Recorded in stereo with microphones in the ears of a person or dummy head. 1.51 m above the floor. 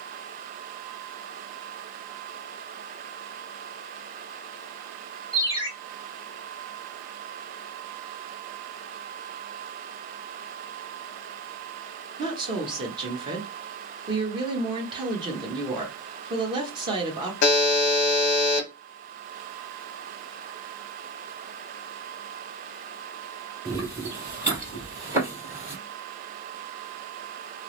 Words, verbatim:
Not so, said Jimfred. We are really more intelligent than you are. For the left side of opera...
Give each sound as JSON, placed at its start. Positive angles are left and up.
{"t": 5.3, "sound": "a ringtone", "side_deg": -25, "distance_m": 1.5}
{"t": 12.2, "sound": "a woman speaking", "side_deg": -25, "distance_m": 1.2}
{"t": 17.4, "sound": "a buzzer", "side_deg": 55, "distance_m": 0.8}
{"t": 23.6, "sound": "footsteps", "side_deg": -20, "distance_m": 2.0}